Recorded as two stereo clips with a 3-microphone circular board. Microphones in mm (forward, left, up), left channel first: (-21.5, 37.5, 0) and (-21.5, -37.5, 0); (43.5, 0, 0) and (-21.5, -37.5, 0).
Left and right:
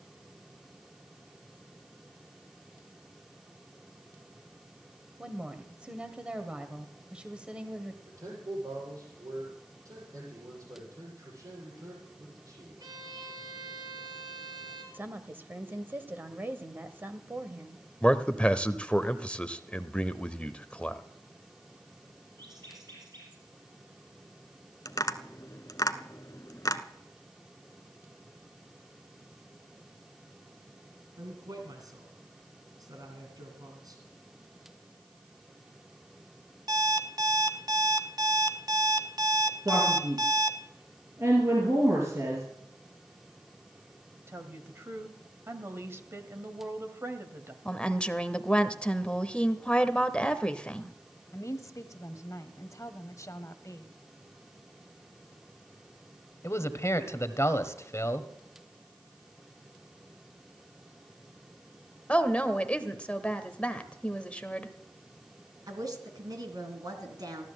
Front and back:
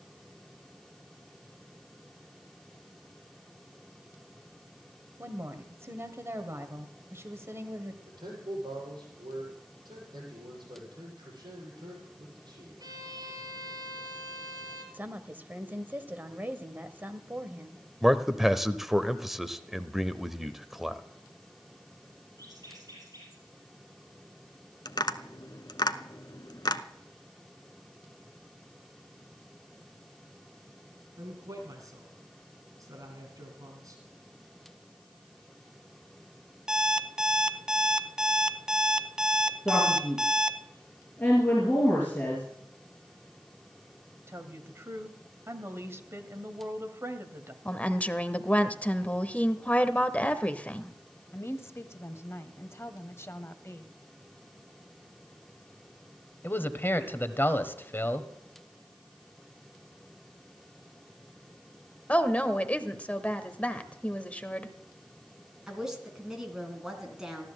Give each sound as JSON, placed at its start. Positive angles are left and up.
{"t": 5.2, "sound": "a woman speaking", "azimuth_deg": -155, "distance_m": 1.7}
{"t": 8.1, "sound": "a man speaking", "azimuth_deg": -130, "distance_m": 10.0}
{"t": 12.8, "sound": "a violin", "azimuth_deg": -120, "distance_m": 4.5}
{"t": 14.9, "sound": "a woman speaking", "azimuth_deg": -115, "distance_m": 1.2}
{"t": 18.0, "sound": "a man speaking", "azimuth_deg": 130, "distance_m": 0.8}
{"t": 22.4, "sound": "a bird", "azimuth_deg": -110, "distance_m": 6.0}
{"t": 24.9, "sound": "tapping", "azimuth_deg": 50, "distance_m": 0.8}
{"t": 31.2, "sound": "a man speaking", "azimuth_deg": -115, "distance_m": 2.5}
{"t": 36.7, "sound": "an alarm clock", "azimuth_deg": -70, "distance_m": 1.0}
{"t": 39.6, "sound": "a man speaking", "azimuth_deg": -40, "distance_m": 5.0}
{"t": 44.3, "sound": "a woman speaking", "azimuth_deg": -120, "distance_m": 1.8}
{"t": 47.6, "sound": "a woman speaking", "azimuth_deg": 45, "distance_m": 0.9}
{"t": 51.3, "sound": "a woman speaking", "azimuth_deg": 70, "distance_m": 1.3}
{"t": 56.4, "sound": "a man speaking", "azimuth_deg": 75, "distance_m": 1.3}
{"t": 62.1, "sound": "a woman speaking", "azimuth_deg": 55, "distance_m": 1.1}
{"t": 65.7, "sound": "a woman speaking", "azimuth_deg": -70, "distance_m": 3.5}